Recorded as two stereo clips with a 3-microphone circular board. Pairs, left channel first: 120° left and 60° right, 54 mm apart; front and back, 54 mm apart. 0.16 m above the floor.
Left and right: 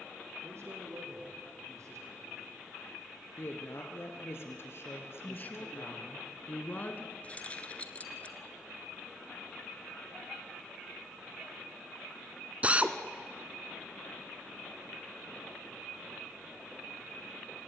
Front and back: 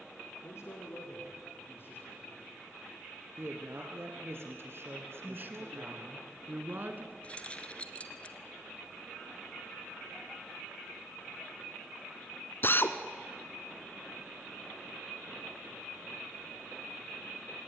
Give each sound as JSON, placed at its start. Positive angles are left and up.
{"t": 0.4, "sound": "a man speaking", "azimuth_deg": -30, "distance_m": 5.5}
{"t": 3.4, "sound": "a woman speaking", "azimuth_deg": 150, "distance_m": 2.5}
{"t": 5.2, "sound": "a woman speaking", "azimuth_deg": 160, "distance_m": 2.0}
{"t": 7.2, "sound": "keys jangling", "azimuth_deg": 60, "distance_m": 1.3}
{"t": 12.6, "sound": "a drill", "azimuth_deg": -5, "distance_m": 1.1}